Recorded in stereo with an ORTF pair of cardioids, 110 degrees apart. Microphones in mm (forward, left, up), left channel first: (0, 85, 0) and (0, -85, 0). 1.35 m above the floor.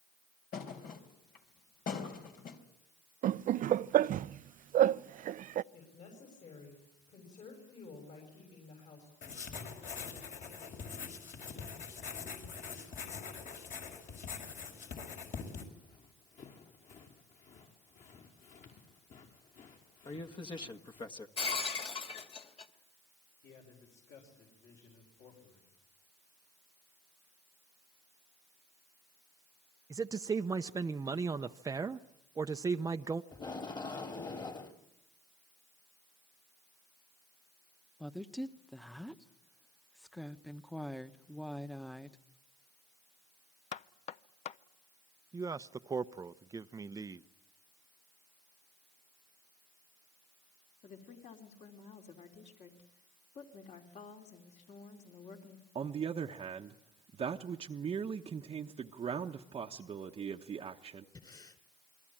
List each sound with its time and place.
0.5 s a thud: 65° left, 3.5 m
3.2 s laughter: 55° right, 0.6 m
5.7 s a woman speaking: 55° left, 7 m
9.2 s writing: 55° left, 5.5 m
15.7 s running footsteps: 55° left, 5.5 m
20.1 s a man speaking: 30° left, 1.5 m
21.4 s breaking glass: 40° left, 2.5 m
23.4 s a man speaking: 60° left, 6 m
29.9 s a man speaking: 20° right, 0.8 m
33.3 s tape being pulled: 30° left, 3 m
38.0 s a woman speaking: straight ahead, 1.2 m
43.7 s knocking: 45° left, 0.6 m
45.3 s a man speaking: 20° right, 0.8 m
50.8 s a woman speaking: 50° left, 3.5 m
55.8 s a man speaking: 35° right, 1.0 m
61.1 s breathing: 25° left, 3.5 m